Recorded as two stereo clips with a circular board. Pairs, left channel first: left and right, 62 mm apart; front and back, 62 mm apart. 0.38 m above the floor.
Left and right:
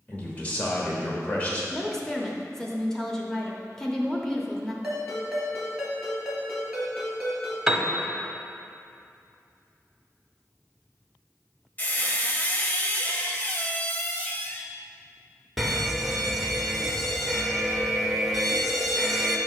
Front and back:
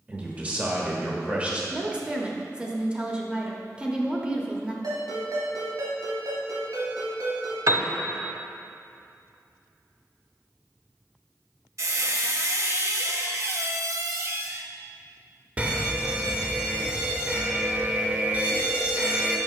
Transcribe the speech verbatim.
And you've decided your precious... No experiment, says an intelligent writer, can be more beautiful than that.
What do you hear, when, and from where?
0.1 s a man speaking: 135° left, 1.1 m
1.7 s a woman speaking: 155° left, 0.8 m
4.8 s a ringtone: straight behind, 2.5 m
7.7 s a piano: 175° right, 0.9 m
11.8 s a squeak: 150° left, 0.6 m
15.6 s an alarm: straight behind, 0.7 m